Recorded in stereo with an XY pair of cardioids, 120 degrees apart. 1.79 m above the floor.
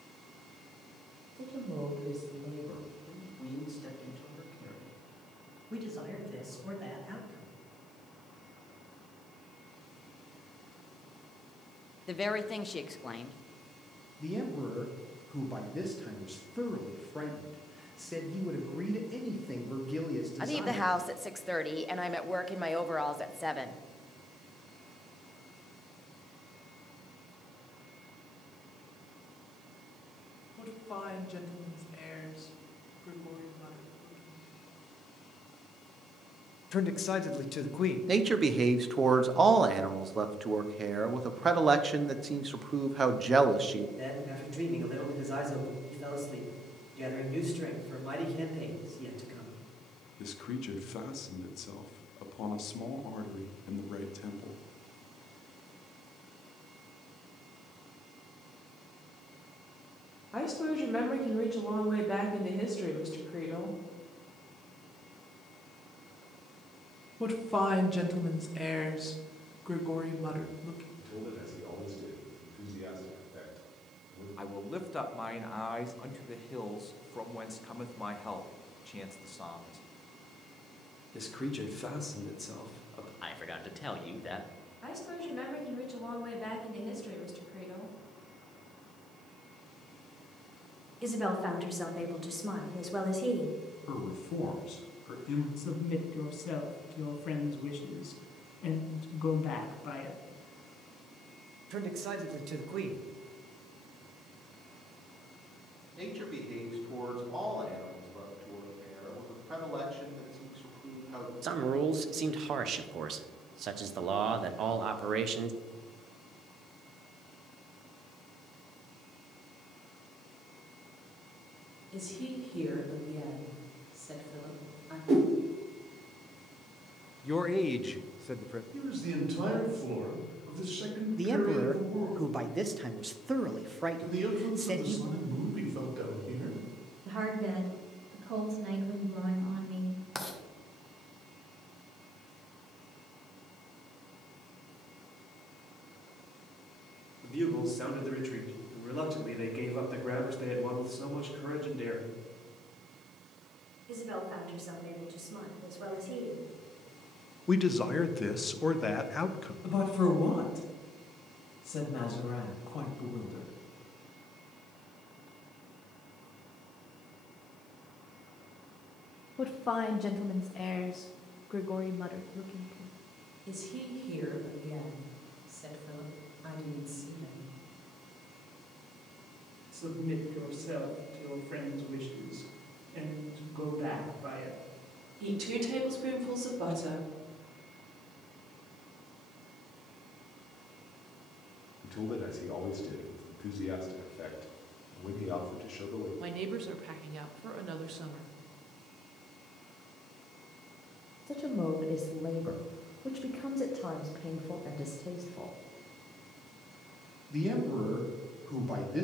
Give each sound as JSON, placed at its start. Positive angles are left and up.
{"t": 1.4, "sound": "a woman speaking", "azimuth_deg": -65, "distance_m": 1.5}
{"t": 3.1, "sound": "a man speaking", "azimuth_deg": -10, "distance_m": 2.5}
{"t": 5.7, "sound": "a man speaking", "azimuth_deg": -10, "distance_m": 3.0}
{"t": 12.1, "sound": "a woman speaking", "azimuth_deg": 25, "distance_m": 0.6}
{"t": 14.2, "sound": "a man speaking", "azimuth_deg": 5, "distance_m": 0.9}
{"t": 20.4, "sound": "a woman speaking", "azimuth_deg": 5, "distance_m": 0.6}
{"t": 30.6, "sound": "a woman speaking", "azimuth_deg": 35, "distance_m": 1.8}
{"t": 36.7, "sound": "a man speaking", "azimuth_deg": 50, "distance_m": 0.7}
{"t": 38.1, "sound": "a man speaking", "azimuth_deg": -35, "distance_m": 0.6}
{"t": 44.0, "sound": "a man speaking", "azimuth_deg": -15, "distance_m": 3.0}
{"t": 50.2, "sound": "a man speaking", "azimuth_deg": 65, "distance_m": 0.9}
{"t": 60.3, "sound": "a woman speaking", "azimuth_deg": 5, "distance_m": 1.2}
{"t": 67.2, "sound": "a woman speaking", "azimuth_deg": 10, "distance_m": 0.9}
{"t": 71.0, "sound": "a man speaking", "azimuth_deg": -25, "distance_m": 3.0}
{"t": 74.4, "sound": "a man speaking", "azimuth_deg": 15, "distance_m": 0.9}
{"t": 81.1, "sound": "a man speaking", "azimuth_deg": 15, "distance_m": 1.5}
{"t": 83.2, "sound": "a man speaking", "azimuth_deg": 15, "distance_m": 0.9}
{"t": 84.8, "sound": "a woman speaking", "azimuth_deg": -5, "distance_m": 3.0}
{"t": 91.0, "sound": "a woman speaking", "azimuth_deg": -5, "distance_m": 1.8}
{"t": 93.9, "sound": "a man speaking", "azimuth_deg": 65, "distance_m": 1.8}
{"t": 95.6, "sound": "a woman speaking", "azimuth_deg": 65, "distance_m": 1.8}
{"t": 101.7, "sound": "a man speaking", "azimuth_deg": -65, "distance_m": 1.1}
{"t": 106.0, "sound": "a man speaking", "azimuth_deg": -35, "distance_m": 4.0}
{"t": 111.4, "sound": "a man speaking", "azimuth_deg": -60, "distance_m": 0.7}
{"t": 121.9, "sound": "a woman speaking", "azimuth_deg": -10, "distance_m": 3.5}
{"t": 125.1, "sound": "a whoosh", "azimuth_deg": -65, "distance_m": 1.6}
{"t": 127.2, "sound": "a man speaking", "azimuth_deg": 15, "distance_m": 0.5}
{"t": 128.7, "sound": "a man speaking", "azimuth_deg": -55, "distance_m": 2.0}
{"t": 131.2, "sound": "a man speaking", "azimuth_deg": -20, "distance_m": 0.8}
{"t": 134.0, "sound": "a man speaking", "azimuth_deg": -55, "distance_m": 2.5}
{"t": 137.1, "sound": "a woman speaking", "azimuth_deg": -60, "distance_m": 2.0}
{"t": 140.2, "sound": "writing", "azimuth_deg": 5, "distance_m": 1.2}
{"t": 147.2, "sound": "a man speaking", "azimuth_deg": -10, "distance_m": 2.5}
{"t": 153.9, "sound": "a woman speaking", "azimuth_deg": -70, "distance_m": 3.5}
{"t": 157.5, "sound": "a man speaking", "azimuth_deg": 25, "distance_m": 0.8}
{"t": 159.6, "sound": "a woman speaking", "azimuth_deg": 60, "distance_m": 1.9}
{"t": 169.4, "sound": "a woman speaking", "azimuth_deg": 35, "distance_m": 0.6}
{"t": 173.5, "sound": "a woman speaking", "azimuth_deg": -30, "distance_m": 3.0}
{"t": 179.7, "sound": "a woman speaking", "azimuth_deg": -65, "distance_m": 4.0}
{"t": 185.2, "sound": "a woman speaking", "azimuth_deg": -70, "distance_m": 3.5}
{"t": 191.8, "sound": "a man speaking", "azimuth_deg": 50, "distance_m": 1.3}
{"t": 196.2, "sound": "a woman speaking", "azimuth_deg": -65, "distance_m": 0.8}
{"t": 201.3, "sound": "a woman speaking", "azimuth_deg": 15, "distance_m": 1.0}
{"t": 207.3, "sound": "a man speaking", "azimuth_deg": -15, "distance_m": 2.0}